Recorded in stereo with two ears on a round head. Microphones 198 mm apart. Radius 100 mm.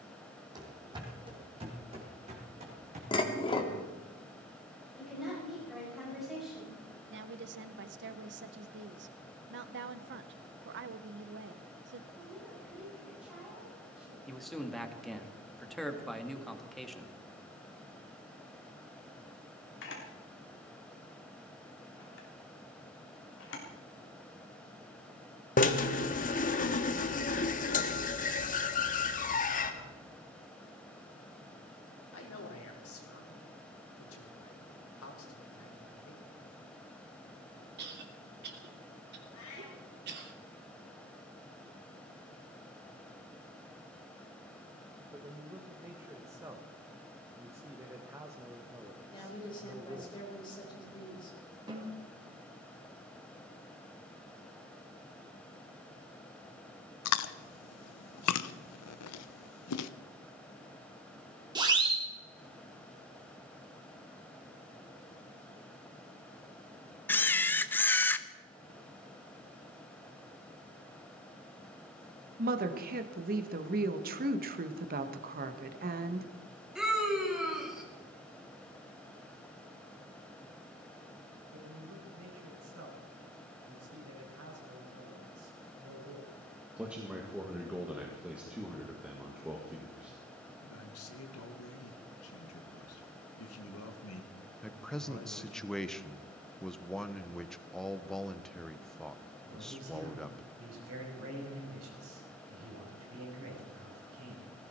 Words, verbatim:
We cannot keep her in conversation. Now we descend by stairways such as these. Mount thou in front, for I will be midway. So, were you agreeing with your child? He was soon back again, perturbed by a new complication. When you look at nature itself, you see that it has no intelligence. Now we descend by stairways such as these. Mother can't believe the real, true truth about the carpet, and... Clutches my four hundred gold and I placed two hundred of them on twelve fingers. I've saved already, Gingerlust. If you love me... My present situation was one in which all voluntary thought was swallowed up. He was very brave and ambitious. He wanted to be a great king.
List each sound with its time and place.
0.6 s running footsteps: 20° right (ahead or behind), 3.5 m; by 3.0 s 35° right (ahead or behind), 4.5 m
3.1 s dishes clattering: 25° left (ahead or behind), 2 m
5.0 s a woman speaking: centre (ahead or behind), 7 m
7.1 s a woman speaking: 60° right (ahead or behind), 1.0 m
12.2 s a woman speaking: 5° right (ahead or behind), 6.5 m
14.3 s a man speaking: centre (ahead or behind), 1.9 m
19.8 s a camera shutter: 55° left (ahead or behind), 3.5 m
25.6 s a drill: 40° left (ahead or behind), 1.4 m
32.1 s a man speaking: 80° left, 4 m
37.8 s a cough: 55° right (ahead or behind), 3 m
39.3 s a cat meowing: 65° left (ahead or behind), 4 m
45.1 s a man speaking: 15° right (ahead or behind), 1.3 m
49.1 s a woman speaking: 20° left (ahead or behind), 4.5 m
51.7 s a snare drum: 20° right (ahead or behind), 4 m
57.0 s chewing: 85° left, 0.7 m
61.5 s a siren: 20° right (ahead or behind), 2.5 m
67.1 s a camera shutter: 10° left (ahead or behind), 0.6 m
72.4 s a woman speaking: 45° right (ahead or behind), 1.4 m
76.8 s a scream: 5° right (ahead or behind), 3 m
81.5 s a man speaking: 75° right (ahead or behind), 6 m
86.8 s a man speaking: 5° right (ahead or behind), 1.7 m
90.6 s a man speaking: 75° left (ahead or behind), 2 m
94.6 s a man speaking: 5° left (ahead or behind), 1.0 m
99.4 s a man speaking: 65° right (ahead or behind), 6 m